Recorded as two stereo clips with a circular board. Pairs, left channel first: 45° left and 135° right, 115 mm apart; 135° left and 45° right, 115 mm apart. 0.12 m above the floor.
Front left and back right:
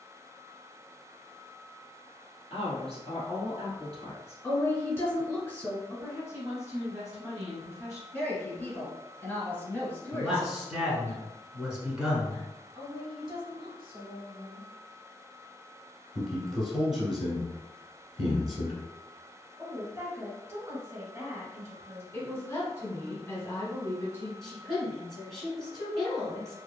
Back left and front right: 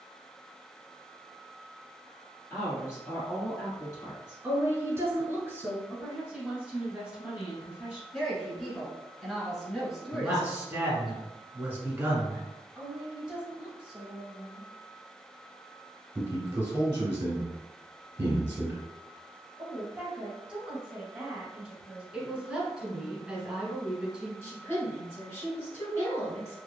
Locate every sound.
2.5 s a woman speaking: 170° right, 1.6 m
4.4 s a woman speaking: 5° right, 1.2 m
5.9 s a woman speaking: 110° right, 1.2 m
8.1 s a woman speaking: 50° left, 1.1 m
10.1 s a man speaking: 60° right, 1.1 m
12.8 s a woman speaking: 120° right, 1.7 m
16.1 s a man speaking: 50° right, 1.2 m
19.6 s a woman speaking: 110° right, 1.3 m
22.1 s a woman speaking: 25° left, 1.1 m
24.4 s a woman speaking: 125° left, 1.5 m